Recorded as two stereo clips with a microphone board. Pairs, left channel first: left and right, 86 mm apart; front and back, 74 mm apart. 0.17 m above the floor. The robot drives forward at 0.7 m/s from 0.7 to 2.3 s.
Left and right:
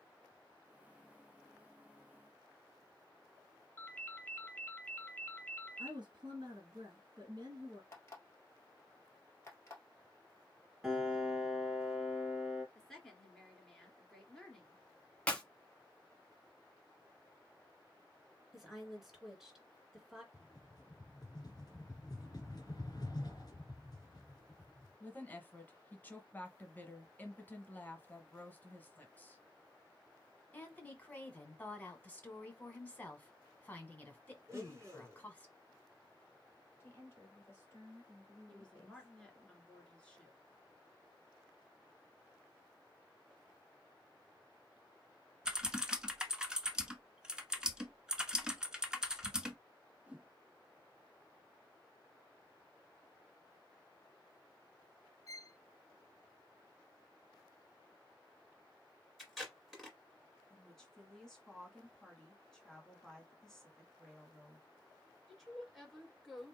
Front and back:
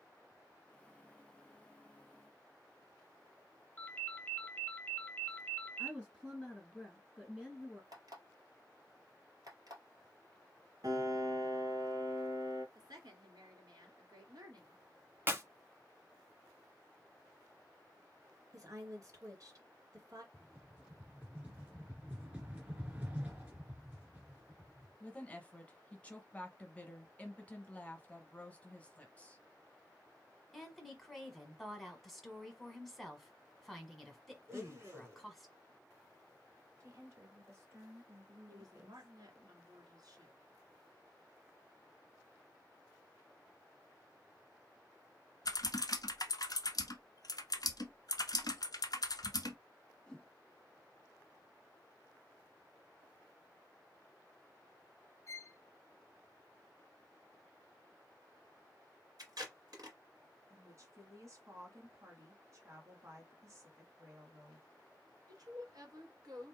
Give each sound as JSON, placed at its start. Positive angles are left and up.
{"t": 3.8, "sound": "a ringtone", "azimuth_deg": 50, "distance_m": 0.7}
{"t": 5.8, "sound": "a woman speaking", "azimuth_deg": -85, "distance_m": 1.8}
{"t": 7.9, "sound": "an alarm clock", "azimuth_deg": 150, "distance_m": 1.8}
{"t": 10.8, "sound": "a piano", "azimuth_deg": -175, "distance_m": 1.6}
{"t": 12.8, "sound": "a woman speaking", "azimuth_deg": 175, "distance_m": 2.0}
{"t": 15.3, "sound": "a clap", "azimuth_deg": 150, "distance_m": 1.1}
{"t": 18.5, "sound": "a woman speaking", "azimuth_deg": 180, "distance_m": 2.5}
{"t": 20.3, "sound": "a rattle", "azimuth_deg": 115, "distance_m": 2.0}
{"t": 25.0, "sound": "a woman speaking", "azimuth_deg": 50, "distance_m": 1.2}
{"t": 30.5, "sound": "a woman speaking", "azimuth_deg": 85, "distance_m": 1.4}
{"t": 34.5, "sound": "a blender", "azimuth_deg": -140, "distance_m": 1.8}
{"t": 36.8, "sound": "a woman speaking", "azimuth_deg": 140, "distance_m": 2.5}
{"t": 38.5, "sound": "a woman speaking", "azimuth_deg": 165, "distance_m": 2.5}
{"t": 45.5, "sound": "typing on a keyboard", "azimuth_deg": -10, "distance_m": 0.8}
{"t": 50.1, "sound": "a whoosh", "azimuth_deg": -50, "distance_m": 0.5}
{"t": 55.3, "sound": "a violin", "azimuth_deg": 45, "distance_m": 0.6}
{"t": 59.2, "sound": "tape being pulled", "azimuth_deg": 175, "distance_m": 2.5}
{"t": 60.5, "sound": "a woman speaking", "azimuth_deg": 175, "distance_m": 2.0}
{"t": 65.3, "sound": "a woman speaking", "azimuth_deg": 175, "distance_m": 2.5}